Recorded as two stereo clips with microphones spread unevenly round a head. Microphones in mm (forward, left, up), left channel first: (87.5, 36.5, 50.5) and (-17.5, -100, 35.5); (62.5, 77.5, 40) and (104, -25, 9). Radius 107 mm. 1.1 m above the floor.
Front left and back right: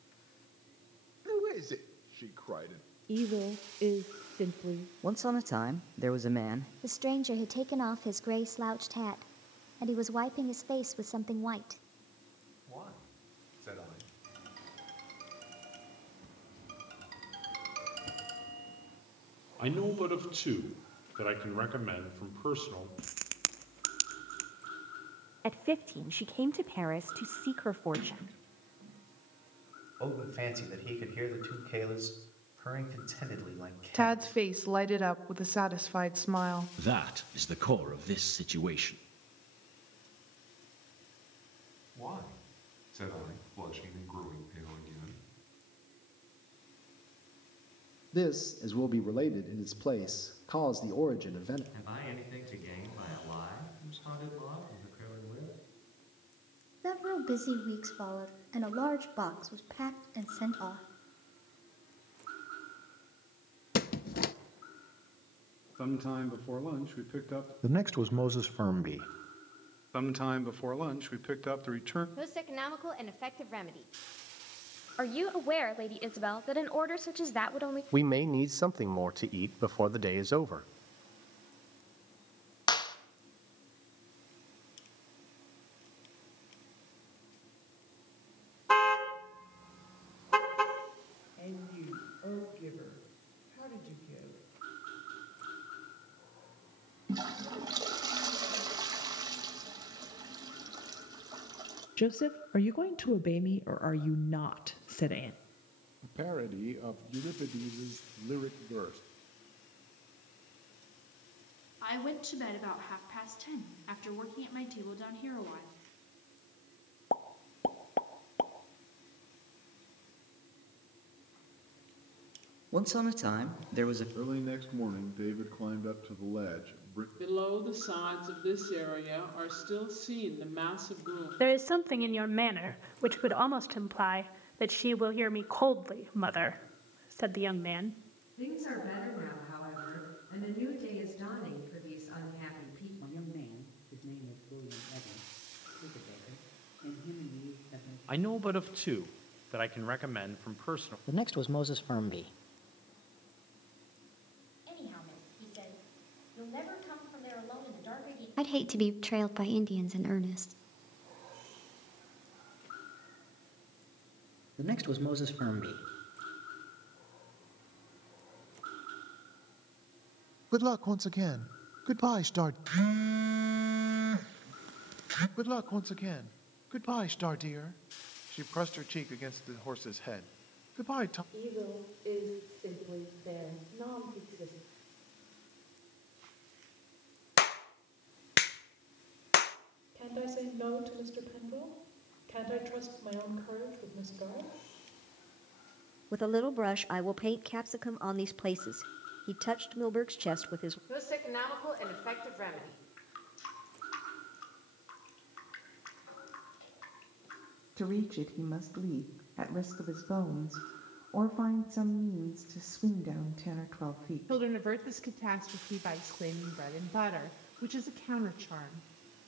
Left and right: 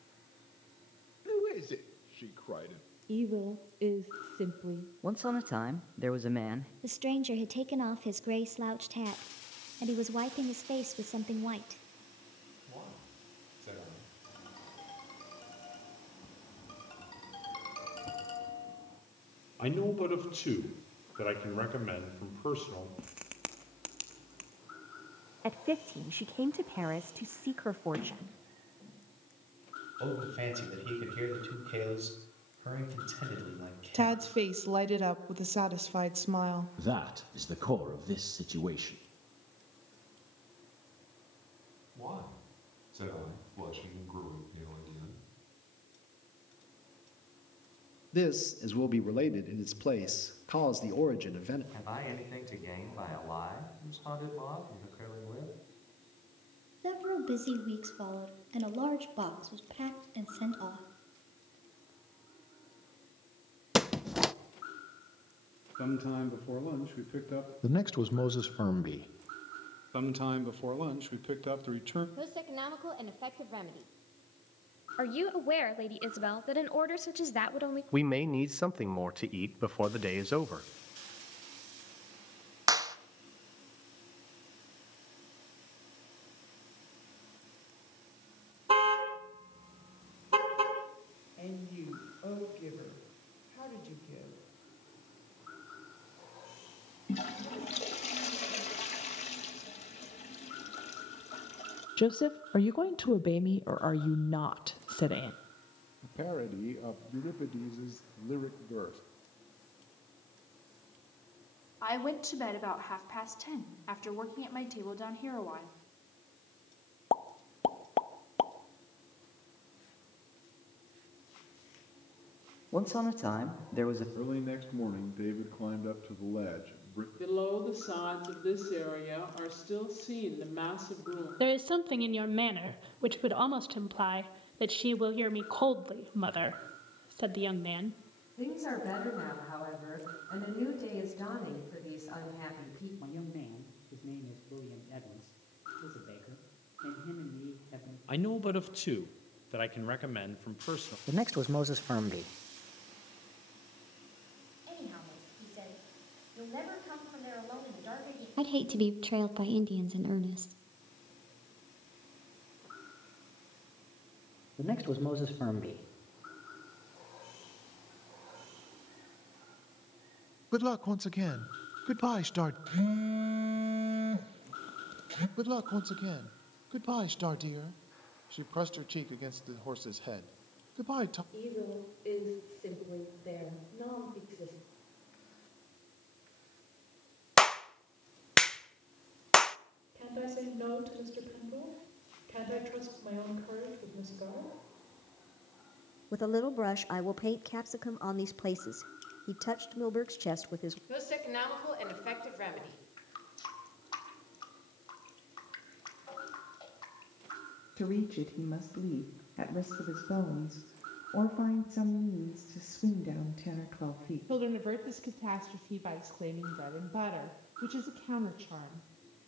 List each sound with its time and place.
1.2 s a man speaking: 170° left, 1.1 m
3.1 s a woman speaking: 80° right, 0.9 m
5.0 s a man speaking: 85° right, 0.6 m
6.8 s a woman speaking: 55° right, 0.7 m
12.7 s a man speaking: 50° right, 7 m
14.2 s a ringtone: straight behind, 4 m
19.6 s a man speaking: 170° left, 3 m
23.0 s a crack: 160° right, 0.8 m
25.4 s a woman speaking: 65° right, 0.7 m
27.9 s a sliding door: 150° right, 2 m
30.0 s a man speaking: 50° right, 7 m
33.9 s a woman speaking: 45° right, 1.3 m
36.8 s a man speaking: 125° right, 1.1 m
42.0 s a man speaking: 30° right, 8.5 m
48.1 s a man speaking: 125° left, 1.5 m
51.7 s a man speaking: 55° left, 7 m
56.8 s a woman speaking: 55° right, 2.5 m
63.8 s a squeak: 25° left, 0.7 m
65.8 s a man speaking: 145° left, 1.8 m
67.6 s a man speaking: 170° left, 0.9 m
69.9 s a man speaking: 45° right, 1.6 m
72.2 s a woman speaking: 45° right, 1.2 m
75.0 s a woman speaking: 140° left, 0.9 m
77.9 s a man speaking: 105° right, 0.6 m
82.7 s a clap: 15° right, 1.4 m
88.7 s a car horn: 35° right, 5 m
91.4 s a woman speaking: 105° left, 5.5 m
97.1 s a toilet flushing: 165° left, 1.4 m
102.0 s a woman speaking: 65° left, 0.8 m
106.0 s a man speaking: 175° left, 1.3 m
111.8 s a woman speaking: 45° left, 3.5 m
117.1 s a pop: 105° left, 0.7 m
122.7 s a man speaking: 165° right, 1.9 m
124.2 s a man speaking: 170° left, 1.6 m
127.2 s a woman speaking: 170° left, 3 m
131.4 s a woman speaking: 55° right, 1.3 m
138.4 s a woman speaking: 55° left, 9 m
143.0 s a man speaking: 100° left, 3 m
148.1 s a man speaking: 155° left, 1.1 m
151.1 s a man speaking: 10° right, 0.7 m
154.7 s a woman speaking: 15° right, 9 m
158.4 s a woman speaking: 40° right, 1.5 m
164.6 s a man speaking: 165° right, 2.5 m
170.5 s a man speaking: 125° right, 0.5 m
172.7 s a phone buzzing: 120° right, 0.8 m
175.4 s a man speaking: 30° right, 1.1 m
181.3 s a woman speaking: 160° left, 6 m
187.4 s a clap: 25° left, 0.6 m
189.9 s a woman speaking: 80° right, 5 m
196.1 s a woman speaking: 170° left, 0.6 m
200.9 s a woman speaking: 130° left, 5 m
203.0 s a running tap: 65° left, 4 m
207.8 s a woman speaking: 155° left, 2.0 m
214.3 s a woman speaking: 95° right, 1.5 m